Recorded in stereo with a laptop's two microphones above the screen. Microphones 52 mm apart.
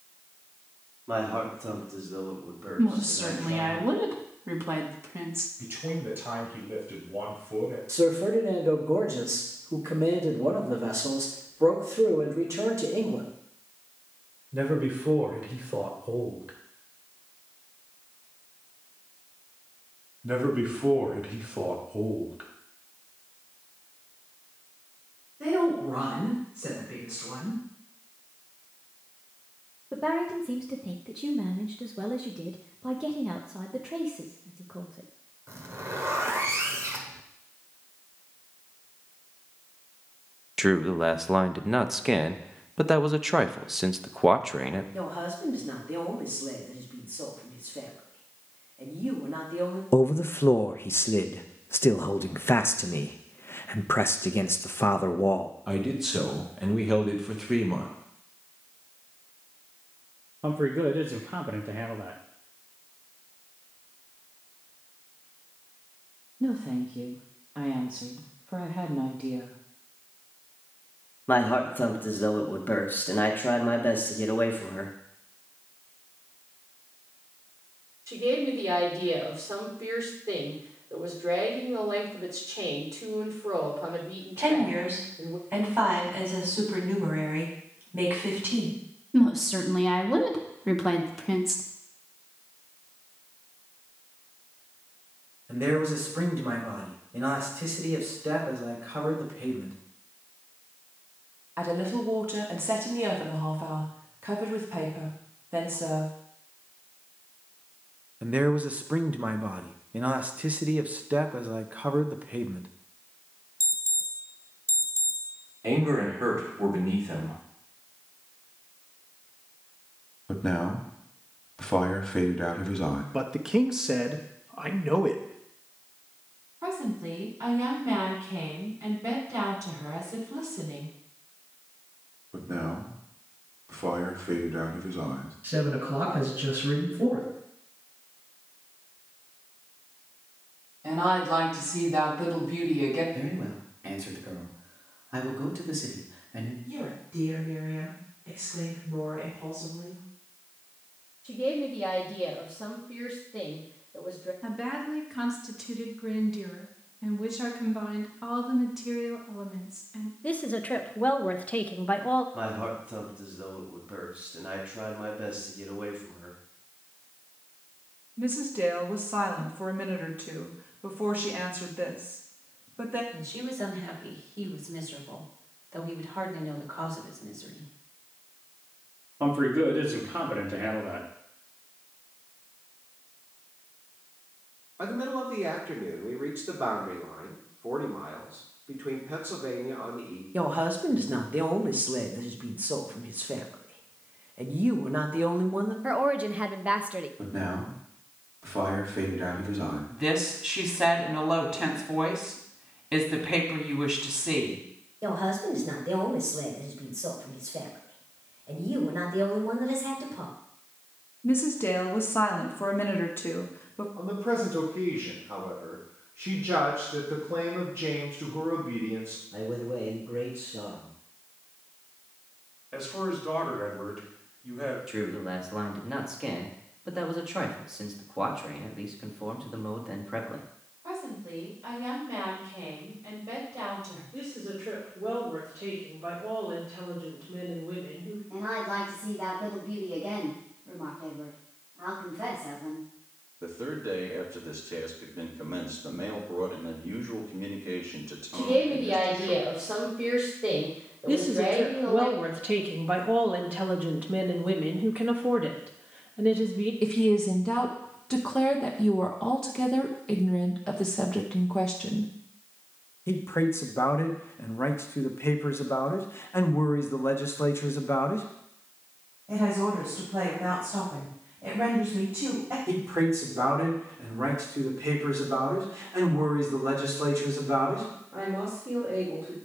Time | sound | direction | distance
1.1 | a man speaking | 55° right (ahead or behind) | 1.7 m
2.8 | a woman speaking | 55° right (ahead or behind) | 1.6 m
5.6 | a man speaking | 40° right (ahead or behind) | 4.5 m
7.9 | a man speaking | 65° right (ahead or behind) | 1.9 m
14.5 | a man speaking | 40° right (ahead or behind) | 2.5 m
20.2 | a man speaking | 25° right (ahead or behind) | 2 m
25.4 | a woman speaking | 50° right (ahead or behind) | 3 m
29.9 | a woman speaking | 10° right (ahead or behind) | 0.5 m
35.5 | a zipper | 60° right (ahead or behind) | 1.0 m
40.6 | a man speaking | 5° right (ahead or behind) | 0.5 m
44.9 | a woman speaking | 40° right (ahead or behind) | 1.7 m
49.9 | a man speaking | 50° left (ahead or behind) | 0.5 m
55.7 | a man speaking | 5° right (ahead or behind) | 0.6 m
60.4 | a man speaking | 50° right (ahead or behind) | 0.6 m
66.4 | a woman speaking | 25° right (ahead or behind) | 1.0 m
71.3 | a man speaking | 35° left (ahead or behind) | 0.9 m
78.1 | a woman speaking | 80° right | 3 m
84.4 | a woman speaking | 40° right (ahead or behind) | 4 m
89.1 | a woman speaking | 5° right (ahead or behind) | 0.7 m
95.5 | a man speaking | 50° right (ahead or behind) | 3.5 m
101.6 | a woman speaking | 50° right (ahead or behind) | 1.1 m
108.2 | a man speaking | 30° right (ahead or behind) | 0.6 m
113.6 | an alarm | 55° left (ahead or behind) | 1.6 m
115.6 | a man speaking | 80° right | 2 m
120.3 | a man speaking | 15° left (ahead or behind) | 1.2 m
123.1 | a man speaking | 10° right (ahead or behind) | 0.7 m
126.6 | a woman speaking | 80° right | 3.5 m
132.3 | a man speaking | 80° right | 2 m
135.4 | a man speaking | 40° right (ahead or behind) | 4.5 m
140.8 | a woman speaking | 70° right (ahead or behind) | 4.5 m
143.1 | a man speaking | 55° right (ahead or behind) | 2 m
146.6 | a woman speaking | 40° right (ahead or behind) | 4 m
151.2 | a woman speaking | 20° right (ahead or behind) | 1.3 m
154.4 | a woman speaking | 5° right (ahead or behind) | 1.0 m
160.2 | a woman speaking | 25° left (ahead or behind) | 0.5 m
162.3 | a man speaking | 25° right (ahead or behind) | 2 m
168.2 | a woman speaking | 40° right (ahead or behind) | 1.2 m
173.1 | a woman speaking | 75° right (ahead or behind) | 2.5 m
179.2 | a man speaking | 55° right (ahead or behind) | 2.5 m
184.8 | a man speaking | 45° right (ahead or behind) | 2.5 m
190.3 | a woman speaking | 35° right (ahead or behind) | 0.9 m
195.8 | a woman speaking | 25° right (ahead or behind) | 0.5 m
197.2 | a man speaking | 60° right (ahead or behind) | 2.5 m
199.9 | a woman speaking | 20° right (ahead or behind) | 1.9 m
205.0 | a woman speaking | 80° right | 2.5 m
211.2 | a woman speaking | 45° left (ahead or behind) | 1.0 m
214.0 | a man speaking | 60° right (ahead or behind) | 1.7 m
219.3 | a man speaking | 60° right (ahead or behind) | 1.6 m
222.7 | a man speaking | 5° right (ahead or behind) | 1.8 m
224.9 | a man speaking | 10° right (ahead or behind) | 1.1 m
230.8 | a woman speaking | 70° right (ahead or behind) | 5 m
234.1 | a woman speaking | 70° right (ahead or behind) | 3.5 m
238.3 | a woman speaking | 65° right (ahead or behind) | 4.5 m
243.4 | a man speaking | 65° right (ahead or behind) | 1.8 m
248.3 | a woman speaking | 35° right (ahead or behind) | 2.5 m
251.1 | a woman speaking | 30° right (ahead or behind) | 1.3 m
256.8 | a woman speaking | 10° left (ahead or behind) | 0.6 m
263.1 | a man speaking | 50° left (ahead or behind) | 0.7 m
269.3 | a woman speaking | 50° right (ahead or behind) | 4.5 m
272.7 | a man speaking | 80° right | 2.5 m
278.1 | a woman speaking | 60° right (ahead or behind) | 2.5 m